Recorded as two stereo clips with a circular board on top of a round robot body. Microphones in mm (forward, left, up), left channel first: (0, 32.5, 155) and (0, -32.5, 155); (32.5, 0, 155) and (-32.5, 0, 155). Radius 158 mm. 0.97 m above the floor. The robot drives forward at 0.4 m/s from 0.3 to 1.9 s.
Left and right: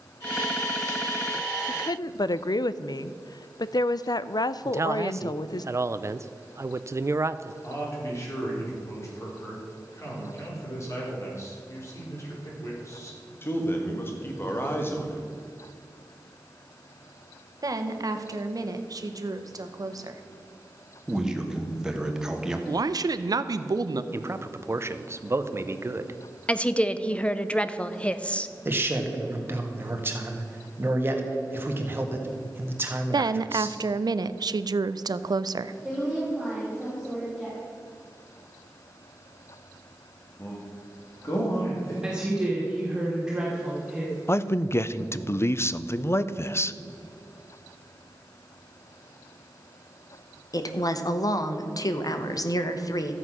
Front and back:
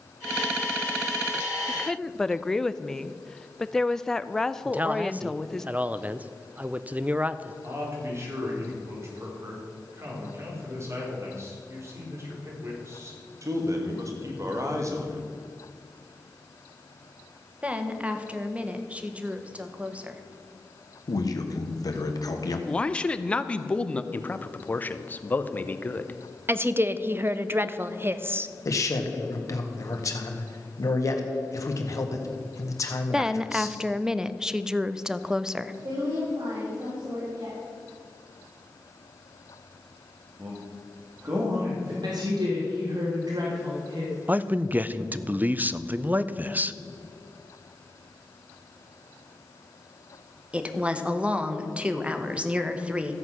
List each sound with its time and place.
1.7 s a woman speaking: 70° left, 0.5 m; by 5.7 s 85° left, 0.5 m
4.7 s a man speaking: 120° right, 0.6 m
7.6 s a man speaking: 135° left, 4 m
13.4 s a man speaking: 145° left, 1.8 m
17.6 s a woman speaking: 110° right, 1.3 m
21.1 s a man speaking: 10° right, 1.6 m
22.7 s a man speaking: 75° right, 0.6 m
24.1 s a man speaking: 55° right, 0.9 m
26.5 s a woman speaking: 150° left, 0.8 m
28.6 s a man speaking: 35° right, 1.8 m
33.1 s a woman speaking: 100° right, 0.5 m
35.8 s a woman speaking: 175° left, 4.5 m
40.4 s a man speaking: 140° left, 2.5 m
42.0 s a woman speaking: 170° right, 3 m
44.3 s a man speaking: 125° left, 0.7 m
50.5 s a woman speaking: 110° left, 1.1 m